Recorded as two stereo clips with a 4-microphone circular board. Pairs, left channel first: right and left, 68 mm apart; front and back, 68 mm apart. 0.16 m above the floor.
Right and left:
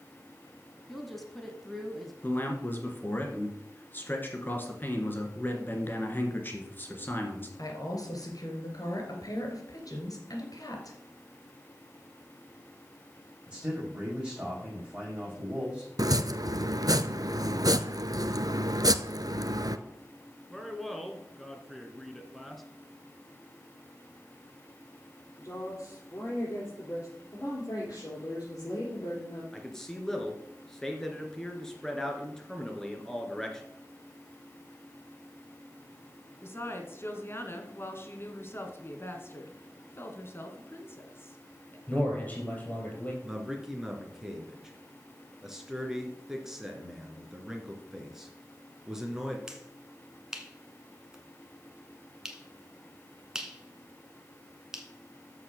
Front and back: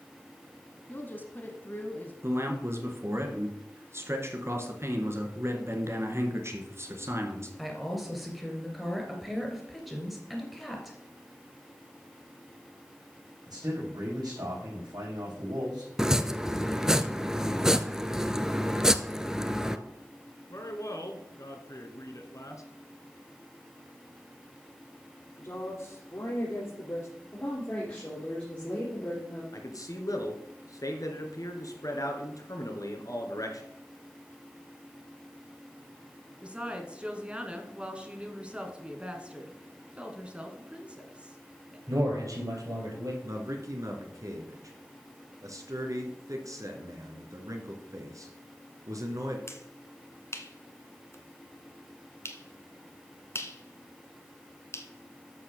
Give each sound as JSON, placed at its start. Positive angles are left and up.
{"t": 0.9, "sound": "a woman speaking", "azimuth_deg": 0, "distance_m": 1.3}
{"t": 2.2, "sound": "a man speaking", "azimuth_deg": -145, "distance_m": 2.0}
{"t": 7.6, "sound": "a woman speaking", "azimuth_deg": -90, "distance_m": 3.0}
{"t": 13.5, "sound": "a man speaking", "azimuth_deg": 165, "distance_m": 7.0}
{"t": 16.0, "sound": "chopping", "azimuth_deg": 95, "distance_m": 0.6}
{"t": 20.5, "sound": "a man speaking", "azimuth_deg": 0, "distance_m": 1.9}
{"t": 25.4, "sound": "a woman speaking", "azimuth_deg": -45, "distance_m": 5.5}
{"t": 27.3, "sound": "a woman speaking", "azimuth_deg": -60, "distance_m": 3.5}
{"t": 29.5, "sound": "a man speaking", "azimuth_deg": -5, "distance_m": 2.0}
{"t": 36.4, "sound": "a woman speaking", "azimuth_deg": -115, "distance_m": 1.8}
{"t": 41.9, "sound": "a man speaking", "azimuth_deg": -160, "distance_m": 3.5}
{"t": 43.2, "sound": "a man speaking", "azimuth_deg": 170, "distance_m": 2.5}
{"t": 49.5, "sound": "a finger snap", "azimuth_deg": 15, "distance_m": 1.4}